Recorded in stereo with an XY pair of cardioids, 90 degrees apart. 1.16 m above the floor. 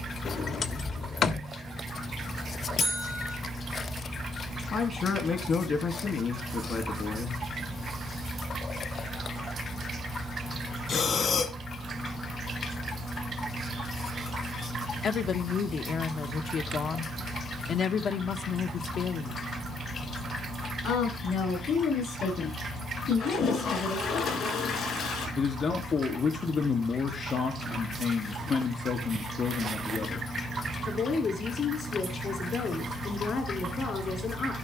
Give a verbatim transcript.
I'm sure it makes no difference to me, replied the boy. Everybody knew the errand on which he had gone, and everybody must know his failing. Oh, no, you were mistaken. He had discovered it. It is doubtful which would have been the more shocked and pained to find himself in the clothing of the other. The boy was using the switch as a bow and driving the frog as an ox.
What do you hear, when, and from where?
0.2 s a sliding door: 60° left, 1.5 m
2.8 s a buzzer: 65° left, 6 m
4.7 s a man speaking: 55° left, 2.5 m
10.9 s breathing: 55° left, 2.5 m
15.0 s a woman speaking: 65° left, 0.9 m
20.8 s a woman speaking: 70° left, 9 m
23.2 s a toilet flushing: 65° left, 5.5 m
25.4 s a man speaking: 55° left, 2.5 m
30.9 s a woman speaking: 60° left, 3 m